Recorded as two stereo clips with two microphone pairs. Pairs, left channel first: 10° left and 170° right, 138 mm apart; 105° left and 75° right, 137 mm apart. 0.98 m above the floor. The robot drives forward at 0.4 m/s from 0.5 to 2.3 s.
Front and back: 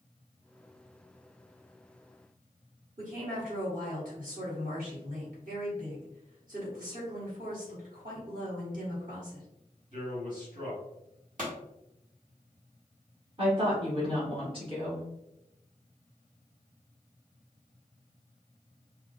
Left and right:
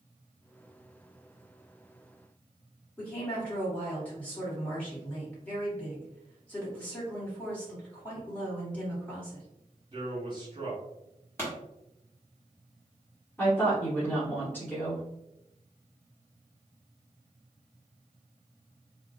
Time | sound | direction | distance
3.0 | a woman speaking | 175° right | 1.4 m
9.9 | a man speaking | 135° right | 1.5 m
11.4 | a pop | 175° left | 1.1 m
13.4 | a woman speaking | 170° left | 0.8 m